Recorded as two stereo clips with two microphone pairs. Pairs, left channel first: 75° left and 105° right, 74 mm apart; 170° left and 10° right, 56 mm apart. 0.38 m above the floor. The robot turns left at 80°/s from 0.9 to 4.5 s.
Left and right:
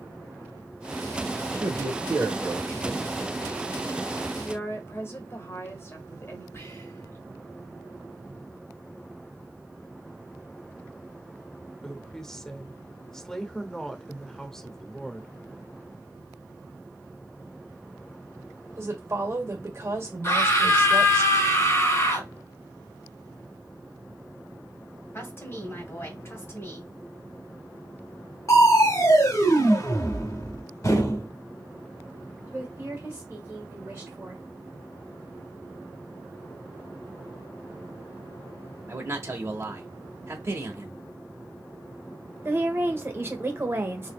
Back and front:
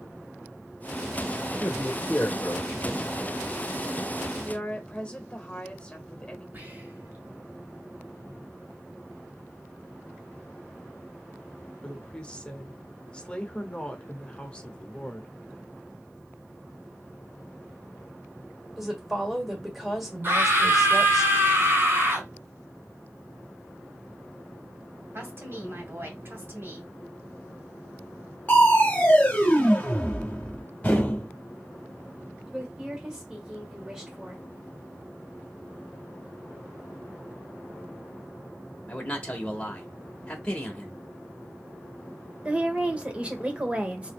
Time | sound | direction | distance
1.5 | a man speaking | 105° right | 1.1 m
4.4 | a woman speaking | 115° left | 1.3 m
6.5 | whispering | 40° left | 2 m
11.8 | a woman speaking | 145° left | 0.8 m
18.8 | a woman speaking | 95° right | 1.8 m
20.2 | a scream | 30° left | 2.5 m
25.1 | a woman speaking | 25° left | 2 m
28.5 | crushing | 110° left | 1.1 m
32.5 | a woman speaking | 75° right | 1.6 m
38.9 | a man speaking | 130° right | 1.1 m
42.5 | a woman speaking | 65° right | 1.1 m